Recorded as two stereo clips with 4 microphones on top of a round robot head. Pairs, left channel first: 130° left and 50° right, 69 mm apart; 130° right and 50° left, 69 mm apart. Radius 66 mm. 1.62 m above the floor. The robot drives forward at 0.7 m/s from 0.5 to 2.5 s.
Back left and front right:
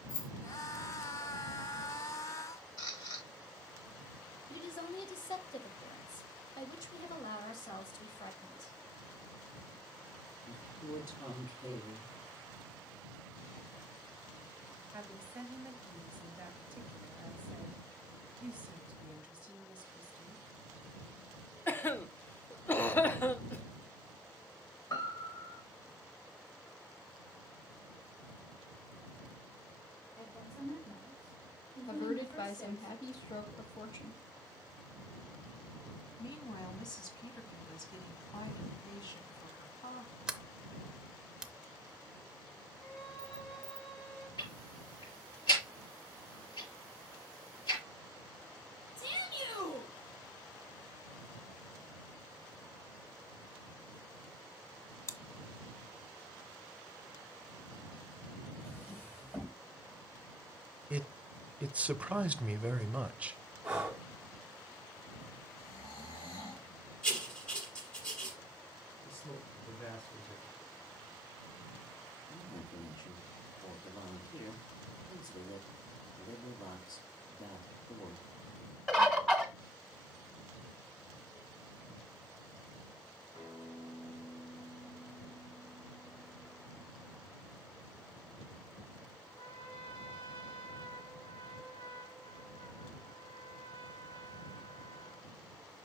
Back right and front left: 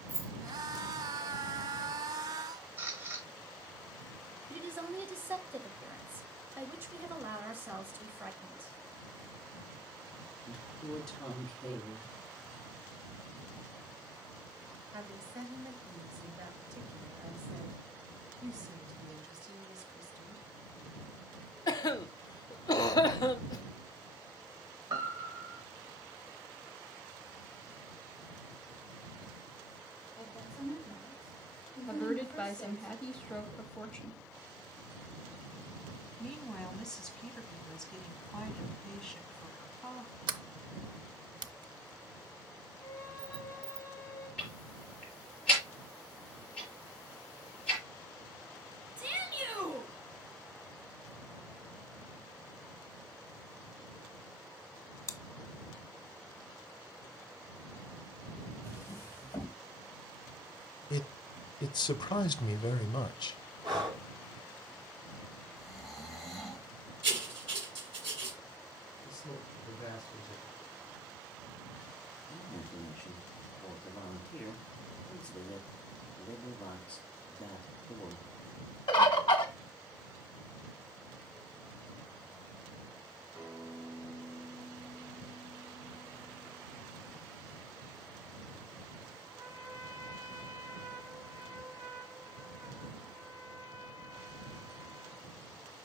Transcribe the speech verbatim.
It is only a deceptive appearance, by which we have allowed ourselves to be frightened. Poor Tom Cayley. Having sent him at ease in that particular, I said, "You seem to be interested in Miss Christie." Averted by some happy stroke of fortune. Meanwhile, Missus Peterkin was getting quite impatient for her coffee. Damn you! It It surprised me very much. This look at the vast visit. More information or the volunteer, please visit LibriVox dot org.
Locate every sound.
0.1 s keys jangling: 110° left, 3 m
2.8 s a camera shutter: 105° left, 2.5 m
4.5 s a woman speaking: 110° left, 1.5 m
10.5 s a woman speaking: 150° left, 4 m
14.9 s a woman speaking: 20° left, 1.8 m
21.7 s a cough: 165° right, 0.6 m
24.9 s a piano: 85° left, 1.0 m
30.2 s a woman speaking: straight behind, 4.5 m
31.9 s a woman speaking: 155° left, 1.4 m
36.2 s a woman speaking: 150° left, 1.8 m
40.3 s a sliding door: 30° left, 0.6 m
42.8 s a flute: 170° left, 5.5 m
44.4 s ticking: 155° left, 6 m
49.0 s a shout: 120° left, 4 m
55.1 s chewing: straight behind, 0.7 m
58.6 s a drawer: 175° right, 2.5 m
60.9 s a man speaking: 120° right, 0.6 m
63.6 s breathing: 30° left, 0.7 m
65.6 s snoring: 140° left, 2.5 m
67.0 s writing: 60° left, 1.7 m
69.0 s a man speaking: 165° right, 4 m
72.3 s a man speaking: 155° left, 3.5 m
78.9 s a bird: 145° right, 1.1 m
83.3 s a guitar: 110° left, 4 m
89.2 s a trumpet: 105° left, 2.5 m